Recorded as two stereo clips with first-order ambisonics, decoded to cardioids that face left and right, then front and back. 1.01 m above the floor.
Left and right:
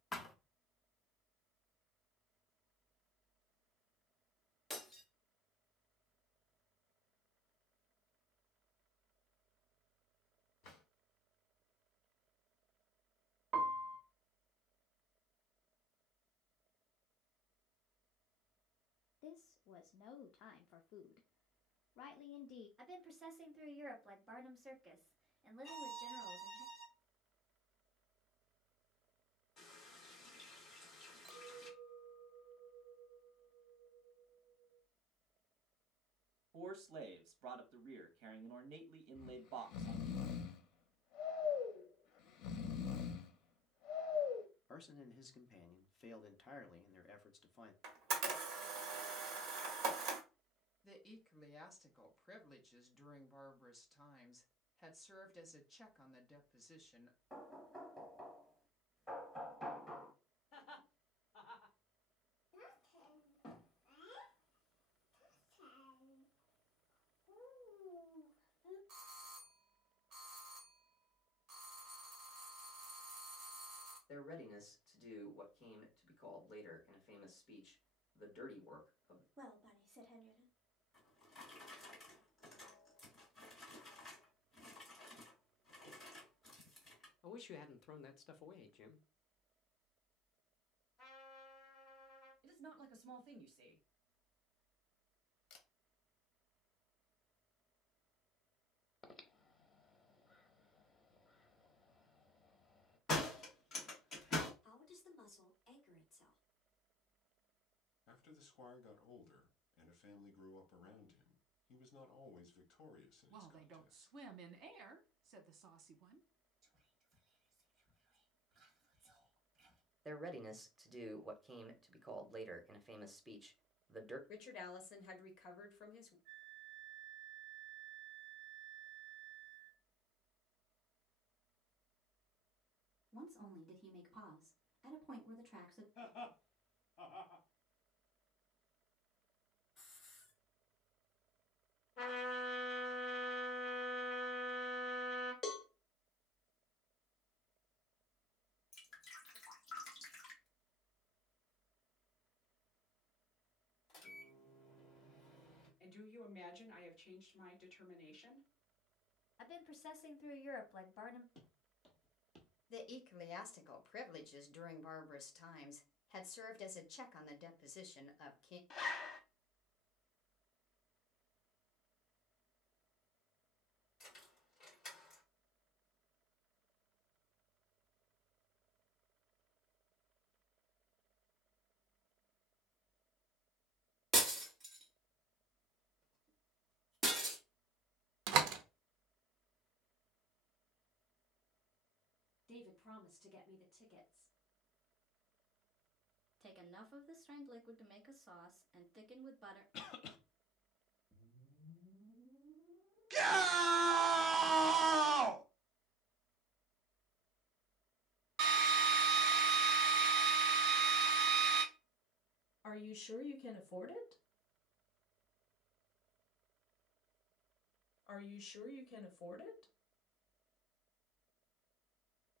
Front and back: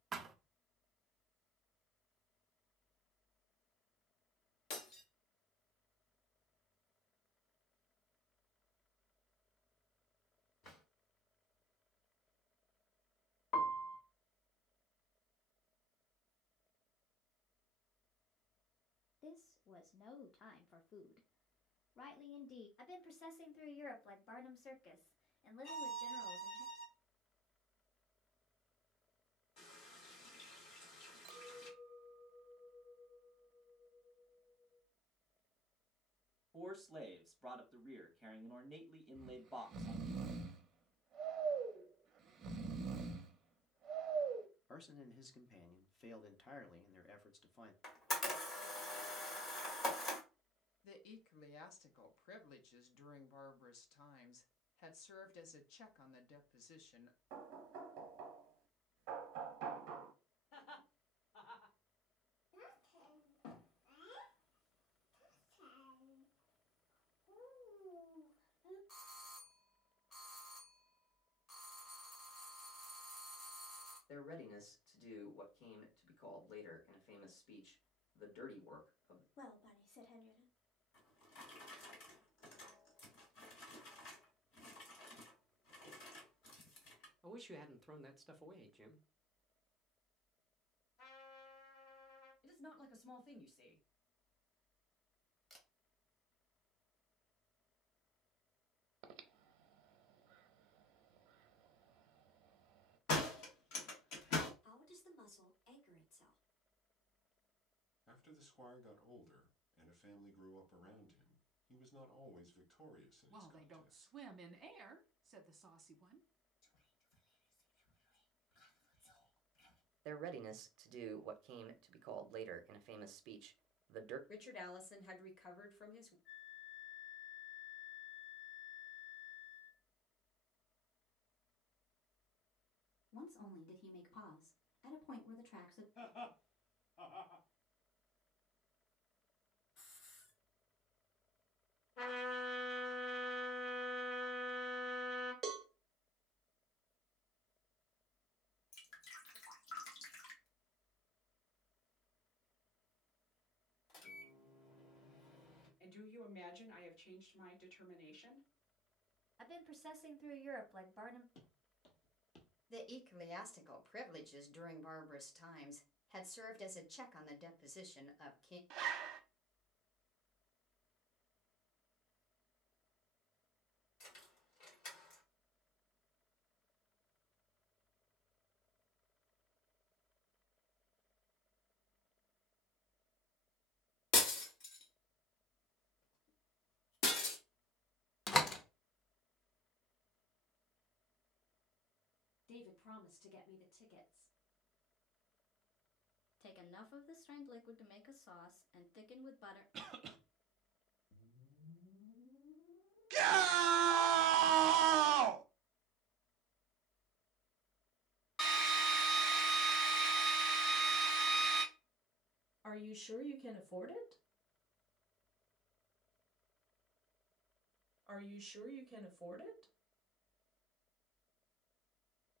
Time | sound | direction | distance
0.1 | a thud | 140° left | 0.5 m
4.7 | breaking glass | 5° left | 1.1 m
10.6 | a drawer | 50° left | 2 m
13.5 | a piano | 30° right | 0.7 m
19.2 | a woman speaking | 55° left | 0.5 m
22.8 | a woman speaking | 15° right | 1.1 m
25.6 | a violin | 5° left | 1.3 m
29.6 | a running tap | 25° left | 1.9 m
31.2 | a clink | 155° right | 0.6 m
36.5 | a man speaking | 80° right | 0.9 m
39.1 | snoring | 120° left | 0.5 m
44.7 | a man speaking | 45° left | 0.6 m
47.8 | a camera shutter | 55° right | 1.1 m
50.8 | a woman speaking | 5° left | 0.7 m
57.3 | knocking | 175° right | 0.7 m
60.5 | laughter | 30° left | 2 m
62.5 | a child speaking | 30° left | 1.7 m
68.9 | a doorbell | 60° right | 1.2 m
74.1 | a man speaking | 35° left | 1.7 m
79.4 | a woman speaking | 15° right | 1.3 m
80.9 | a drawer | 10° left | 2 m
87.2 | a man speaking | 95° left | 0.6 m
91.0 | a trumpet | 15° left | 2 m
92.4 | a woman speaking | 60° right | 1.3 m
95.5 | a camera shutter | 70° left | 1.0 m
99.0 | breathing | 165° left | 0.6 m
103.1 | a door slam | 25° left | 1.2 m
104.6 | a woman speaking | 20° left | 2.5 m
108.1 | a man speaking | 65° left | 1.1 m
113.3 | a woman speaking | 115° right | 0.8 m
116.6 | whispering | 30° right | 1.0 m
120.0 | a man speaking | 165° right | 0.6 m
124.3 | a woman speaking | 50° left | 1.3 m
126.2 | a flute | 50° right | 0.9 m
133.1 | a woman speaking | 10° right | 1.2 m
135.9 | laughter | 45° left | 2 m
139.8 | a hiss | 20° left | 1.9 m
142.0 | a trumpet | 35° left | 1.7 m
145.4 | a cowbell | 145° left | 0.7 m
148.7 | dripping | 25° left | 1.3 m
153.9 | a microwave | 35° left | 1.8 m
155.8 | a woman speaking | 20° left | 2.5 m
159.4 | a woman speaking | 85° left | 0.9 m
161.3 | footsteps | 20° left | 1.5 m
162.7 | a woman speaking | 70° left | 0.8 m
168.7 | a zipper | 145° left | 0.6 m
174.0 | keys jangling | 20° left | 2 m
184.1 | breaking glass | 10° right | 1.1 m
188.3 | a door slam | 65° right | 0.6 m
192.5 | a woman speaking | 20° left | 1.1 m
196.4 | a woman speaking | 15° right | 1.1 m
199.7 | a cough | 120° left | 0.6 m
201.1 | a whoosh | 15° right | 0.6 m
203.1 | a scream | 155° right | 0.6 m
208.4 | a drill | 70° right | 1.2 m
212.6 | a woman speaking | 60° left | 1.4 m
218.1 | a woman speaking | 85° left | 0.9 m